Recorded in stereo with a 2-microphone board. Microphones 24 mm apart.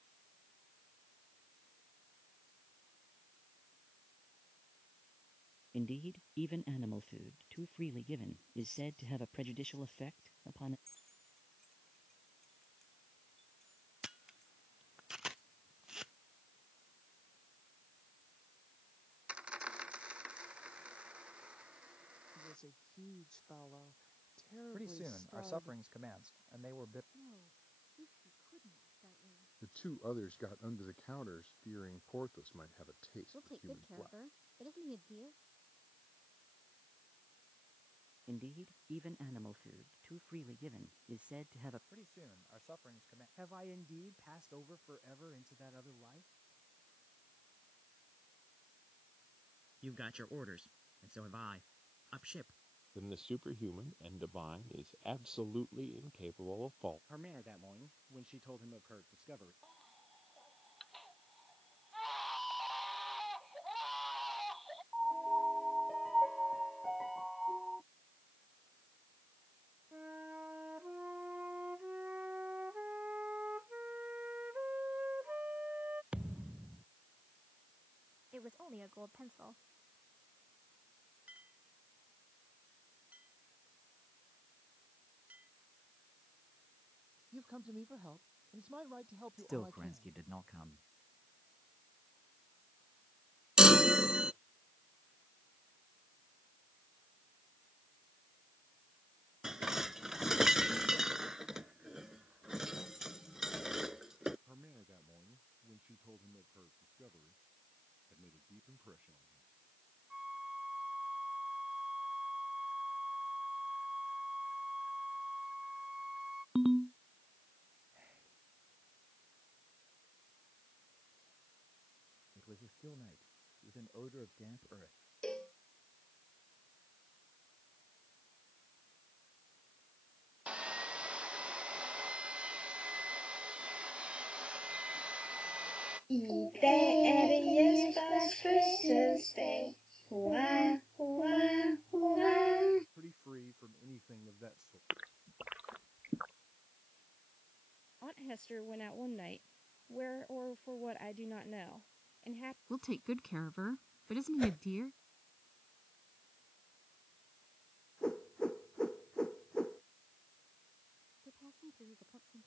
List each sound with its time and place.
5.7 s a man speaking: 25° left (ahead or behind)
10.9 s keys jangling: 20° left (ahead or behind)
14.0 s a camera shutter: 30° right (ahead or behind)
19.3 s a dropped coin: 55° right (ahead or behind)
22.4 s a woman speaking: 35° left (ahead or behind)
24.7 s a man speaking: 50° right (ahead or behind)
27.1 s a woman speaking: 70° right (ahead or behind)
29.6 s a man speaking: 65° left (ahead or behind)
33.3 s a woman speaking: 30° right (ahead or behind)
38.3 s a man speaking: 55° right (ahead or behind)
41.9 s a man speaking: 10° left (ahead or behind)
43.4 s a man speaking: 40° right (ahead or behind)
49.8 s a man speaking: 35° right (ahead or behind)
53.0 s a man speaking: 30° right (ahead or behind)
57.1 s a man speaking: 40° right (ahead or behind)
59.6 s a baby crying: 5° left (ahead or behind)
64.9 s a piano: 5° left (ahead or behind)
69.9 s a flute: 75° right (ahead or behind)
76.1 s a thud: 50° right (ahead or behind)
78.3 s a woman speaking: 65° right (ahead or behind)
81.3 s a clink: 85° right
87.3 s a man speaking: 50° right (ahead or behind)
89.4 s a man speaking: 15° right (ahead or behind)
93.6 s a chime: 40° right (ahead or behind)
99.4 s dishes clattering: 25° right (ahead or behind)
104.5 s a man speaking: 80° right
110.1 s a flute: 25° right (ahead or behind)
116.5 s a ringtone: 10° right (ahead or behind)
117.9 s whispering: 70° right (ahead or behind)
122.3 s a man speaking: 30° left (ahead or behind)
125.2 s a cowbell: 35° left (ahead or behind)
130.5 s sawing: 55° right (ahead or behind)
136.1 s singing: 35° left (ahead or behind)
143.0 s a man speaking: 30° right (ahead or behind)
144.9 s a gasp: 80° right
148.0 s a woman speaking: 35° left (ahead or behind)
152.7 s a woman speaking: 10° left (ahead or behind)
154.4 s a whoosh: 35° left (ahead or behind)
158.0 s a whoosh: 40° left (ahead or behind)
161.2 s a woman speaking: 40° right (ahead or behind)